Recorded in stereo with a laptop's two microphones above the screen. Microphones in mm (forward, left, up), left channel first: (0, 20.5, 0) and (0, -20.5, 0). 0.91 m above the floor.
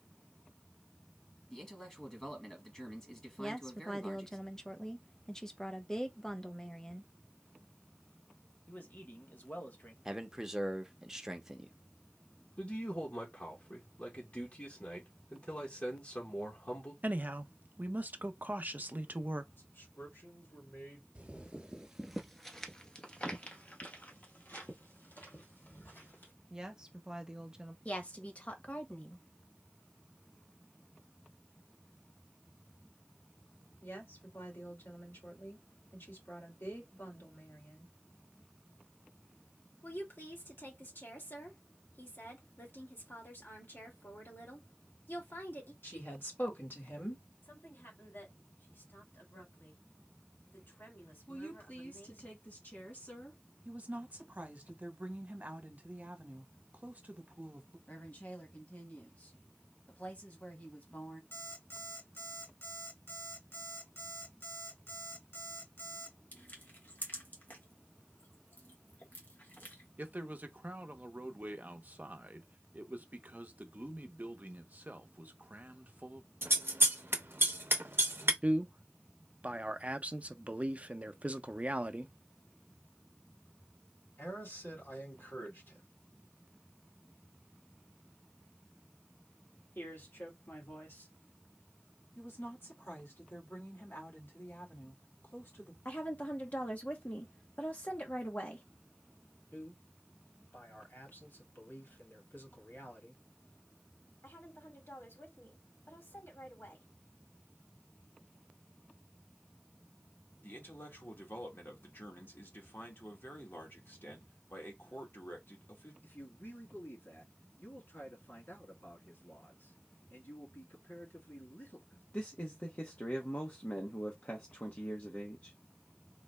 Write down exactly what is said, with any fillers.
The intellectual development of the Germans is defined yes, to a very large extent. Yes, replied the old gentleman shortly, and she's brought a big bundle, Marion. He was eating as well as drinking. Heaven preserve and strengthen you. But do you hold my palfrey like a duteous knight until I send some more humble... Anyhow, we must go cautiously to work. Subscriptions were made... Yes, replied the old gentleman. Yes, to be taught gardening. Yes, replied the old gentleman shortly, and she's brought a big bundle, Marion. Will you please to take this chair, sir? He said, lifting his father's armchair forward a little. You'll find it... She had spoken to him. Something happened that... She stopped abruptly. The tremulous... Will you please to take this chair, sir? He was not surprised at their bringing him out into the avenue, close to the pool of... Reverend Shaler continues. The places where he was born... If there was a crowd on the roadway outside, it was because the gloomy building itself was crammed full of... Who, by our absence of belief in their physical reality... Harris said I encouraged him. Ears choked my voice. He was not surprised at their bringing him out into the avenue, close to the... I haven't the hundred dollars with me, but I'll send it right away. Who, by our absence of belief in their physical reality... I haven't the hundred dollars with me, but I'll send it right away. The intellectual development of the Germans is defined to a very large extent by a court-directed official. If you really believe that, you will try to find out about his laws, and you will be comparatively little. This is the history of most men who have passed twenty years of age.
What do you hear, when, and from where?
1.5 s a man speaking: 15° left (ahead or behind), 1.2 m
3.4 s a woman speaking: 15° left (ahead or behind), 0.5 m
8.7 s a man speaking: 50° left (ahead or behind), 1.0 m
10.1 s a man speaking: 10° right (ahead or behind), 0.8 m
12.6 s a man speaking: 45° left (ahead or behind), 1.2 m
17.0 s a woman speaking: 50° right (ahead or behind), 0.5 m
19.6 s a man speaking: 65° left (ahead or behind), 2.5 m
21.1 s footsteps: 35° right (ahead or behind), 1.1 m; by 26.3 s 65° left (ahead or behind), 2.5 m
26.5 s a woman speaking: 20° right (ahead or behind), 0.7 m
27.9 s a woman speaking: 35° left (ahead or behind), 1.2 m
33.8 s a woman speaking: 80° left, 1.9 m
39.8 s a woman speaking: 65° left (ahead or behind), 2 m
45.8 s a woman speaking: 65° left (ahead or behind), 1.6 m
47.4 s a woman speaking: 75° left (ahead or behind), 2.5 m
51.3 s a woman speaking: 50° left (ahead or behind), 1.7 m
53.6 s a woman speaking: 40° right (ahead or behind), 1.2 m
57.9 s a woman speaking: 40° left (ahead or behind), 1.3 m
61.3 s an alarm clock: 70° left (ahead or behind), 2.5 m
66.3 s crushing: 50° left (ahead or behind), 1.1 m
70.0 s a man speaking: 45° right (ahead or behind), 0.7 m
76.4 s scissors: 75° right (ahead or behind), 0.7 m
78.4 s a man speaking: 35° right (ahead or behind), 0.6 m
84.2 s a man speaking: 70° left (ahead or behind), 2 m
89.8 s a man speaking: 70° left (ahead or behind), 1.6 m
92.2 s a woman speaking: 70° left (ahead or behind), 1.9 m
95.8 s a woman speaking: 45° left (ahead or behind), 0.8 m
99.5 s a man speaking: 60° left (ahead or behind), 1.9 m
104.2 s a woman speaking: 75° left (ahead or behind), 2 m
110.4 s a man speaking: 65° left (ahead or behind), 1.5 m
116.0 s a man speaking: 60° left (ahead or behind), 2.5 m
122.1 s a man speaking: 50° left (ahead or behind), 0.7 m